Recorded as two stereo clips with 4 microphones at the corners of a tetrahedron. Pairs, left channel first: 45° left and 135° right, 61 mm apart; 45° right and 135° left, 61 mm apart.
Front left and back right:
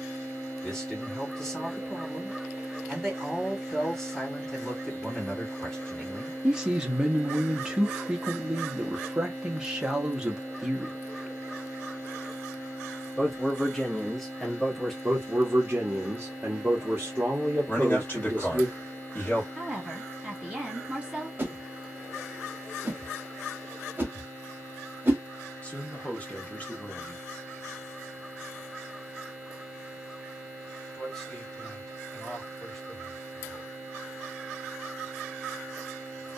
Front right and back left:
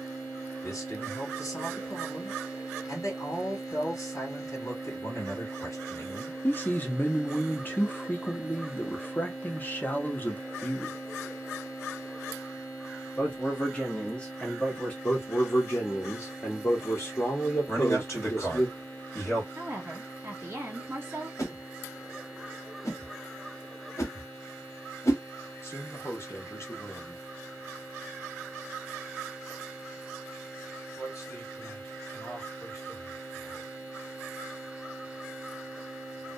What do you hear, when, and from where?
0.6 s a man speaking: 35° right, 2 m
6.4 s a man speaking: 65° right, 0.8 m
13.2 s a man speaking: 40° right, 0.9 m
15.0 s a man speaking: 80° right, 0.9 m
17.7 s a man speaking: 15° right, 1.7 m
19.6 s a woman speaking: 160° left, 1.0 m
21.4 s a whoosh: 80° right, 0.8 m
25.6 s a man speaking: 15° right, 0.9 m
30.9 s a man speaking: 35° right, 1.9 m